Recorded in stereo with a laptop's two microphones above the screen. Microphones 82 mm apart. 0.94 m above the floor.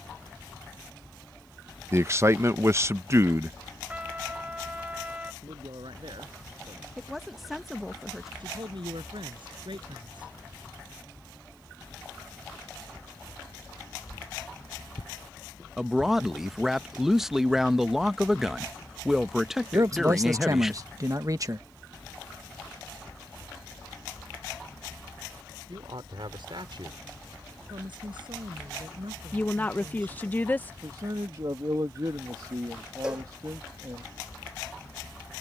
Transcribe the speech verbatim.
The excitement was subdued. Would go right there. It wasn't sensible for her. She told me you were friends, great friends. A broadleaf wrapped loosely round the lock of a gun will protect it during a heavy shot. Do not reach her. You ought to have a statue. You will not refuse to do this? Percentage of illegitimacy and Protestant and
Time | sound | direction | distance
1.9 | a man speaking | 35° right (ahead or behind) | ?
3.9 | a trumpet | 15° right (ahead or behind) | ?
5.4 | a man speaking | 75° right (ahead or behind) | ?
7.0 | a woman speaking | 5° right (ahead or behind) | ?
8.4 | a man speaking | 75° right (ahead or behind) | ?
14.1 | a whoosh | 75° left (ahead or behind) | ?
15.8 | a man speaking | 5° right (ahead or behind) | ?
19.7 | a man speaking | 45° right (ahead or behind) | ?
25.7 | a man speaking | 75° right (ahead or behind) | ?
27.7 | a woman speaking | 75° right (ahead or behind) | ?
29.3 | a woman speaking | 20° left (ahead or behind) | ?
30.8 | a man speaking | 55° right (ahead or behind) | ?
33.0 | a cowbell | 10° right (ahead or behind) | ?